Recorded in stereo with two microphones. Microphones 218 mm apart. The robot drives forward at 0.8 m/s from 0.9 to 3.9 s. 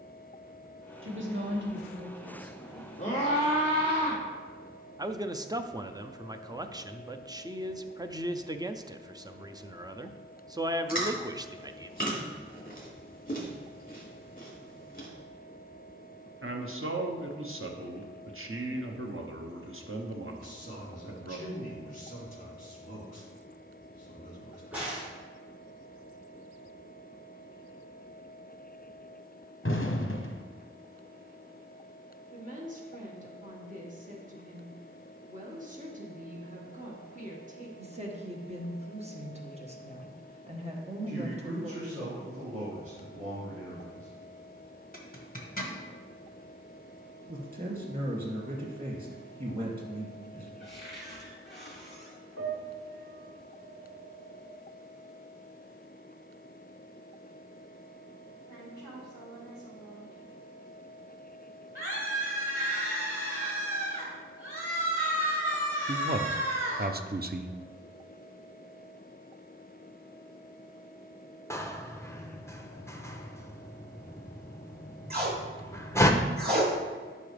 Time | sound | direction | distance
1.0 | a woman speaking | 65° right (ahead or behind) | 1.8 m
3.0 | a scream | 35° left (ahead or behind) | 2.5 m
5.0 | a man speaking | 15° right (ahead or behind) | 0.5 m
10.9 | chewing | 40° left (ahead or behind) | 2 m
16.4 | a man speaking | 70° right (ahead or behind) | 1.1 m
20.4 | a man speaking | 50° right (ahead or behind) | 4 m
24.7 | a crack | 5° right (ahead or behind) | 3.5 m
29.6 | an explosion | 70° left (ahead or behind) | 0.7 m
32.3 | a woman speaking | 35° right (ahead or behind) | 2.0 m
37.8 | a woman speaking | 30° right (ahead or behind) | 1.3 m
41.1 | a man speaking | 85° right | 2.5 m
44.9 | a zipper | 40° left (ahead or behind) | 1.4 m
47.3 | a man speaking | 40° right (ahead or behind) | 2.5 m
50.6 | a cupboard door | 50° left (ahead or behind) | 2 m
52.4 | a piano | 80° right | 3 m
58.5 | a woman speaking | 15° left (ahead or behind) | 4 m
61.8 | a scream | 45° left (ahead or behind) | 1.6 m
65.9 | a man speaking | 45° right (ahead or behind) | 0.6 m
71.5 | a door slam | 10° left (ahead or behind) | 0.7 m
75.1 | tape being pulled | 45° right (ahead or behind) | 1.7 m